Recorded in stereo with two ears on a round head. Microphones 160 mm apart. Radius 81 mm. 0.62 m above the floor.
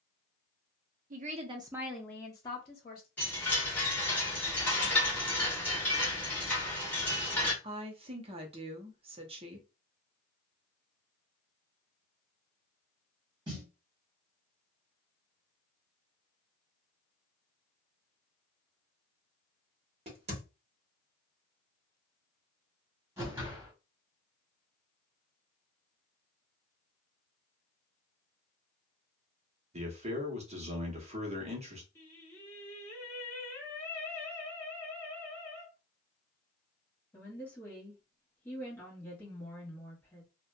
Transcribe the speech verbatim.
He greeted them smilingly and stopped his horse. "I think I do," said she. The affair was designed to further interest So in this way, he went on getting more and more pets.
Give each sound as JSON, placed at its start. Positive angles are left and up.
{"t": 1.1, "sound": "a woman speaking", "side_deg": -45, "distance_m": 0.7}
{"t": 3.2, "sound": "a chime", "side_deg": 10, "distance_m": 1.3}
{"t": 7.6, "sound": "a woman speaking", "side_deg": -30, "distance_m": 0.7}
{"t": 13.5, "sound": "a snare drum", "side_deg": -25, "distance_m": 1.6}
{"t": 20.1, "sound": "a crack", "side_deg": -35, "distance_m": 1.3}
{"t": 23.2, "sound": "a whoosh", "side_deg": -20, "distance_m": 1.6}
{"t": 29.7, "sound": "a man speaking", "side_deg": -35, "distance_m": 1.0}
{"t": 31.9, "sound": "singing", "side_deg": 15, "distance_m": 1.7}
{"t": 37.1, "sound": "a woman speaking", "side_deg": 10, "distance_m": 1.2}